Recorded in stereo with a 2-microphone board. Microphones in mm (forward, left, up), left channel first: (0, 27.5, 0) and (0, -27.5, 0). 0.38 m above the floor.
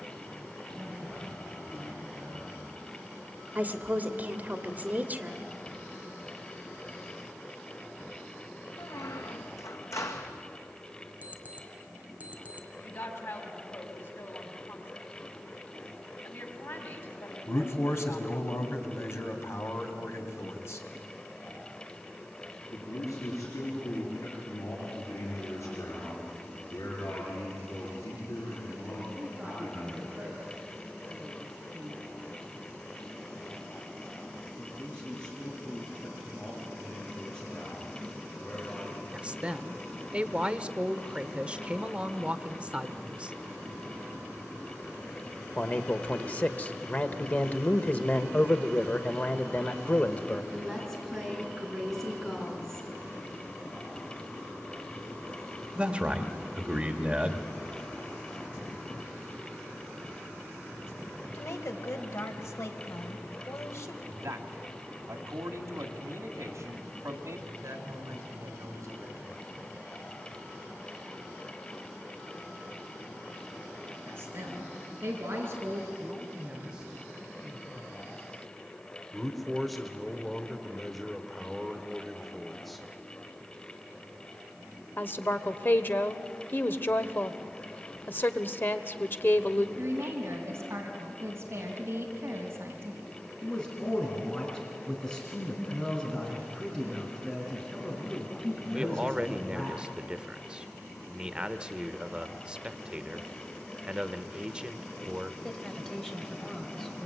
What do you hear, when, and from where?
0.7 s a man speaking: 15° right (ahead or behind), 8 m
3.5 s a woman speaking: 30° right (ahead or behind), 1.4 m
8.8 s a squeak: 70° left (ahead or behind), 2.5 m
11.2 s an alarm clock: 25° right (ahead or behind), 1.3 m
12.8 s a woman speaking: 50° left (ahead or behind), 3 m
17.5 s a man speaking: 55° left (ahead or behind), 3 m
22.7 s a man speaking: 70° left (ahead or behind), 7.5 m
29.1 s a woman speaking: 20° right (ahead or behind), 4.5 m
34.6 s a man speaking: 20° left (ahead or behind), 8.5 m
39.1 s a woman speaking: 20° right (ahead or behind), 0.8 m
45.6 s a man speaking: 30° left (ahead or behind), 1.1 m
50.5 s a woman speaking: 10° left (ahead or behind), 4 m
55.8 s a man speaking: 20° right (ahead or behind), 1.1 m
61.4 s a woman speaking: 55° left (ahead or behind), 2.5 m
64.1 s a man speaking: 65° right (ahead or behind), 1.9 m
67.5 s a man speaking: 65° right (ahead or behind), 5 m
74.1 s a woman speaking: 40° right (ahead or behind), 5.5 m
76.0 s a woman speaking: 10° right (ahead or behind), 3 m
79.1 s a man speaking: centre (ahead or behind), 1.4 m
85.0 s a woman speaking: 40° left (ahead or behind), 1.1 m
89.8 s a woman speaking: 45° right (ahead or behind), 3 m
93.4 s a man speaking: 15° left (ahead or behind), 3.5 m
98.7 s a man speaking: 20° right (ahead or behind), 0.8 m
105.4 s a woman speaking: 10° left (ahead or behind), 2 m